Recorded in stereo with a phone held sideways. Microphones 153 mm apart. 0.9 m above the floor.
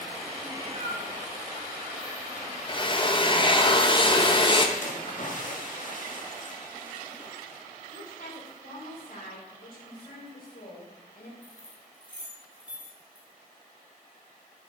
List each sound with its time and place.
0.4 s a cat meowing: 15° right (ahead or behind), 0.7 m; by 2.6 s 85° right, 3 m
2.7 s a drill: 35° left (ahead or behind), 0.8 m
4.8 s a splash: 60° left (ahead or behind), 1.6 m
7.9 s a woman speaking: 70° left (ahead or behind), 4 m
11.4 s keys jangling: 30° left (ahead or behind), 4.5 m